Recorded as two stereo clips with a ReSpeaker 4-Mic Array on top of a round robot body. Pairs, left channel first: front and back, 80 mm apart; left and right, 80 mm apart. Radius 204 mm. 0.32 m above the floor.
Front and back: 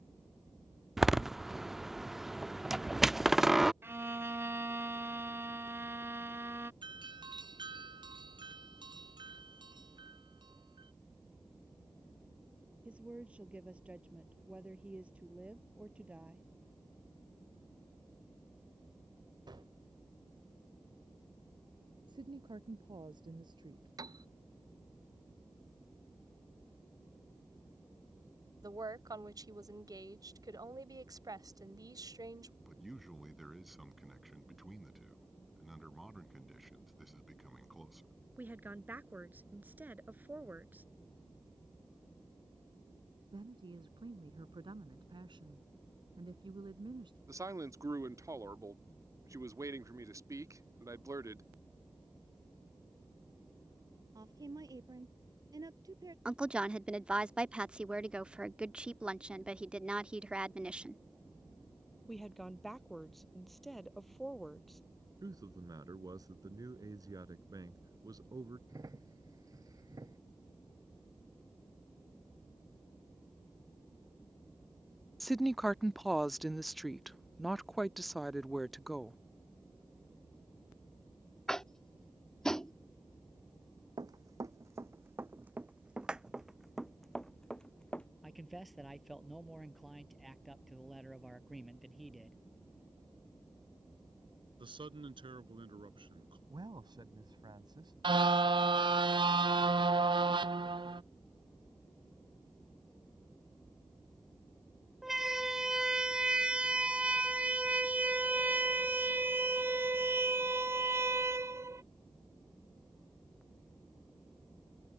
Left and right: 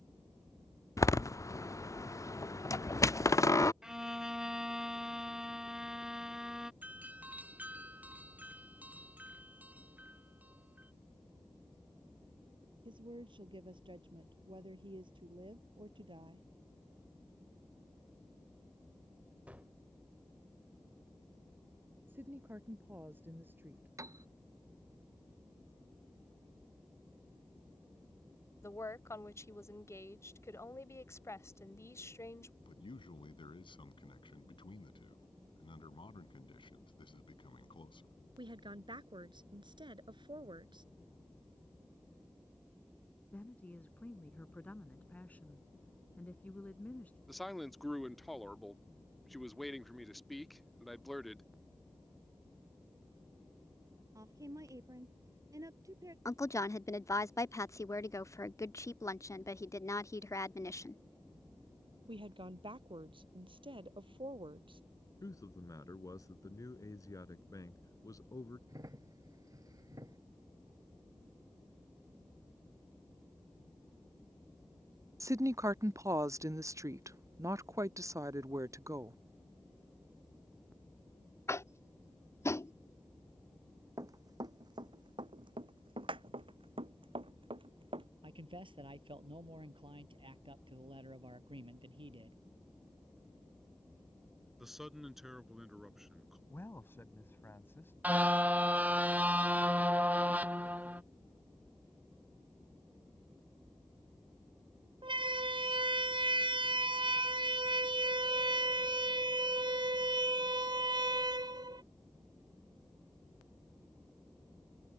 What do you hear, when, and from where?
1.0 s a door slam: 95° left
3.8 s a violin: 165° right
6.8 s a doorbell: 160° right
12.8 s a woman speaking: 105° right
19.5 s a gunshot: 160° right
22.1 s a woman speaking: 155° right
24.0 s a piano: 140° right
28.6 s a woman speaking: 145° left
32.6 s a man speaking: 90° left
38.4 s a woman speaking: 110° right
43.3 s a woman speaking: 160° left
47.3 s a man speaking: straight behind
54.1 s a woman speaking: 140° right
56.2 s a woman speaking: 110° left
62.1 s a woman speaking: 90° right
65.2 s a man speaking: 140° left
68.7 s a crack: 135° right
75.2 s a woman speaking: 90° right
81.5 s tapping: 80° left
84.0 s running footsteps: 140° right; by 88.1 s 80° right
88.2 s a man speaking: 90° right
94.6 s a man speaking: 175° right
96.5 s a man speaking: 155° left
98.0 s a car horn: 160° right
105.0 s a siren: 95° right; by 111.8 s 125° right